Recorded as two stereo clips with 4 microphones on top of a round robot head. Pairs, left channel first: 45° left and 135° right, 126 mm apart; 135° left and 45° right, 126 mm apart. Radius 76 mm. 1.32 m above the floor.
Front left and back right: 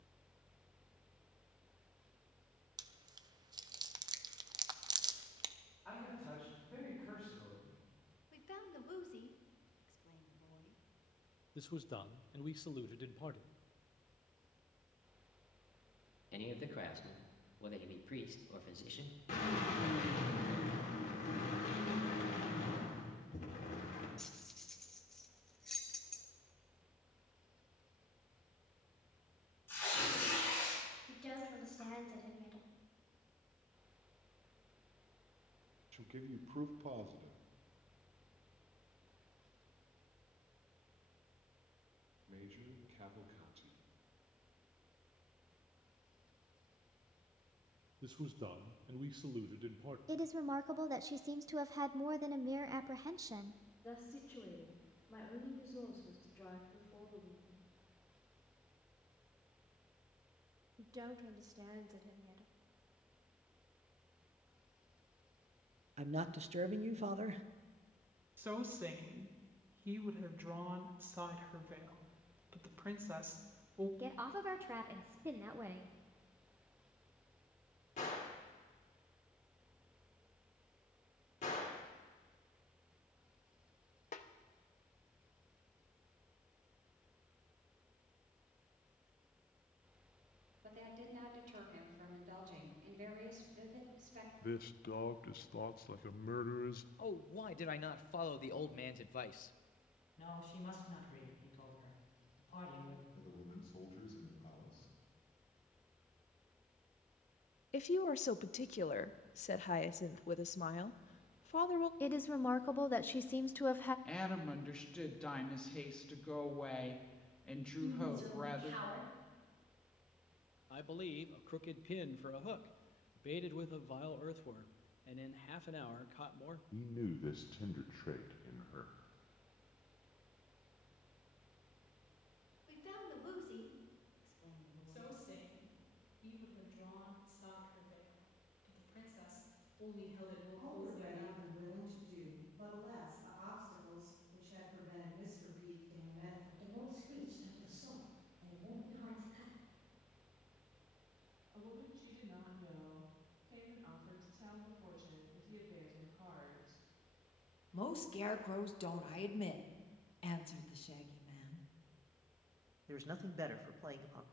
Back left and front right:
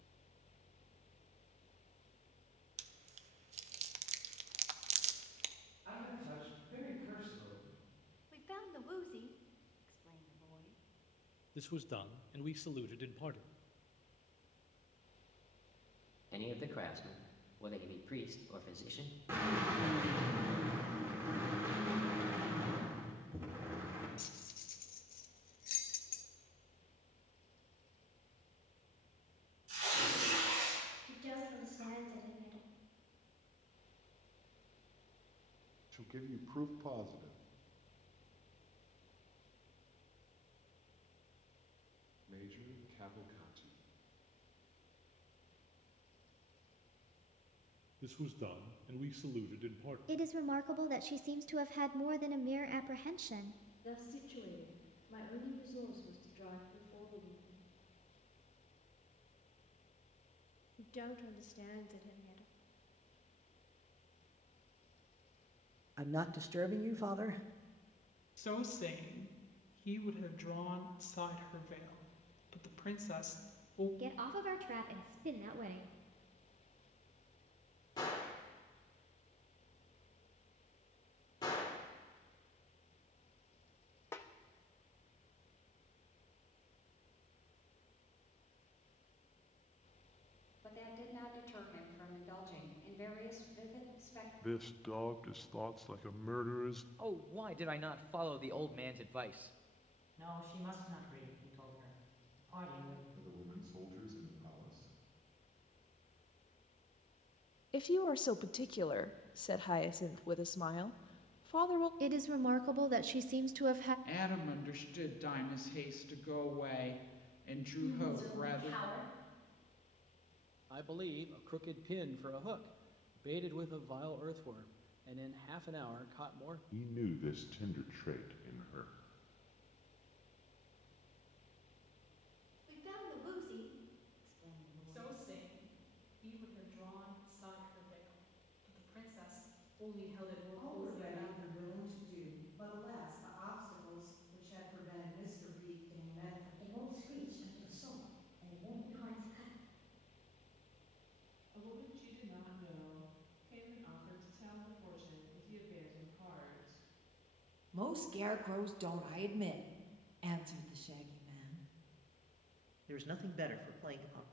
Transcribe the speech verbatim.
I have touched very cursorily. We found the woozy, explained the boy. This was done, and we saluted and parted. Any of the craftsmen, whether he be priest or physician, You don't understand, said Henrietta. She'll give you proof positive. Major Cavalcanti. This was done, and we saluted and parted. It is remarkable that she seems to have had more than a mere apprehension. Thus situated, my only resource was to drive before the wind. You don't understand, said Henrietta. I'm not disturbing you, Father? So saying, he would have drawn aside her veil, but the princess... Oh, get off of our trap and spin that way. But that did not deter him from indulging in various vivid spectacles. This dogged his thoughts like a murderer's. Oh, why did I not follow the old man's advice? No, she must not read, we told her. The party would... And the women soldiers in the palace? If you are so particular, said Hyacinth with a smile, Father will... It is remarkable that she seems to have had... Adam understood Dinah's haste to go away and drew hope rather... I believe a crooked pin for a hook, baited with a vile earthworm, and in half an hour caught more... He knew this tender trait in her. We found the woozy, explained the boy. So saying, he would have drawn aside her veil, but the princess only held it more closely about her. Willing to do, but alas, the obstacles which had prevented Mister B getting medical. It won't screech until sold, and it won't be hard to cut. A woman she did not know came and offered to tell her fortune with the abandoned cards. Most scarecrows don't, I admit, answered the Shaggy Man. There's nothing better for playing upon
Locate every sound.
2.8 s chewing: 80° right, 0.7 m
5.8 s a man speaking: 40° right, 6.5 m
8.3 s a woman speaking: 55° left, 1.7 m
11.6 s a man speaking: 105° left, 0.6 m
16.3 s a man speaking: 65° left, 2.0 m
19.3 s a drill: 25° left, 3.5 m
24.2 s keys jangling: 130° left, 1.0 m
29.7 s tearing paper: 25° right, 9.5 m
31.1 s a woman speaking: 40° right, 6.5 m
35.9 s a man speaking: 105° right, 0.9 m
42.3 s a man speaking: 100° right, 2 m
48.0 s a man speaking: 80° right, 0.6 m
50.1 s a woman speaking: 75° right, 0.5 m
53.8 s a woman speaking: 125° left, 3.5 m
60.8 s a woman speaking: 165° left, 1.4 m
66.0 s a man speaking: 110° right, 0.9 m
68.4 s a woman speaking: 150° left, 1.7 m
74.0 s a woman speaking: 65° right, 0.8 m
78.0 s a gunshot: 75° left, 4 m
84.1 s a snare drum: 65° left, 0.8 m
90.6 s a woman speaking: 160° right, 4 m
94.4 s a man speaking: 45° left, 0.6 m
97.0 s a man speaking: 30° left, 0.8 m
100.2 s a man speaking: 20° left, 8 m
103.1 s a man speaking: 5° left, 6.5 m
107.7 s a woman speaking: 80° left, 0.6 m
112.0 s a woman speaking: 30° right, 0.6 m
114.0 s a woman speaking: 130° left, 1.7 m
117.8 s a woman speaking: 155° right, 9.5 m
120.7 s a man speaking: 15° left, 0.7 m
126.7 s a man speaking: 105° left, 0.7 m
132.7 s a woman speaking: straight ahead, 5.5 m
134.9 s a woman speaking: 35° left, 6.5 m
140.6 s a woman speaking: 145° right, 7 m
146.6 s a woman speaking: 120° right, 8 m
151.5 s a woman speaking: 80° right, 9.5 m
157.7 s a woman speaking: straight ahead, 1.3 m
162.9 s a man speaking: 70° right, 1.3 m